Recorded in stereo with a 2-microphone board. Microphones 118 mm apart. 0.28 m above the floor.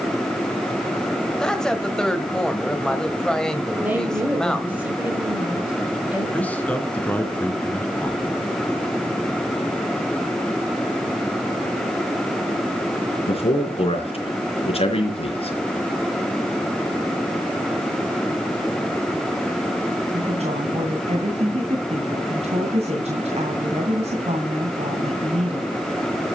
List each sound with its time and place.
1.4 s a woman speaking: 5° left (ahead or behind), 1.6 m
3.8 s a woman speaking: 15° right (ahead or behind), 7 m
6.3 s a man speaking: 10° left (ahead or behind), 3 m
13.3 s a man speaking: 50° left (ahead or behind), 3.5 m
20.1 s a woman speaking: 60° right (ahead or behind), 2.5 m